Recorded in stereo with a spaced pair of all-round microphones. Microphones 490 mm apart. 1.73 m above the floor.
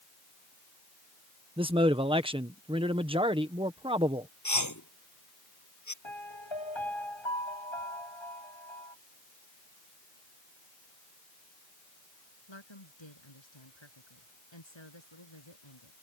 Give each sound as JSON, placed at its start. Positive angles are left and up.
{"t": 1.6, "sound": "a man speaking", "side_deg": -10}
{"t": 4.5, "sound": "a whoosh", "side_deg": 35}
{"t": 6.0, "sound": "a piano", "side_deg": 65}
{"t": 12.5, "sound": "a woman speaking", "side_deg": 60}